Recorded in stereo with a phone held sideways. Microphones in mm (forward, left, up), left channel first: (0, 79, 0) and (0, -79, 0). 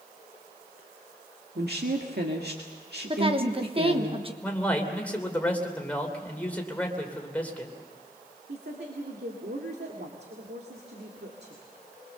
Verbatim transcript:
When she had finished, she But that isn't the thing. Obje- when light, mix it with the rest of the milk and use it directly for the biscuit. He said that he would give orders at once for the horses to be put to.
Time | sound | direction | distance
1.6 | a woman speaking | 85° right | 1.8 m
3.1 | a woman speaking | 35° right (ahead or behind) | 1.2 m
4.4 | a man speaking | 10° left (ahead or behind) | 3 m
8.5 | a woman speaking | 85° right | 2.5 m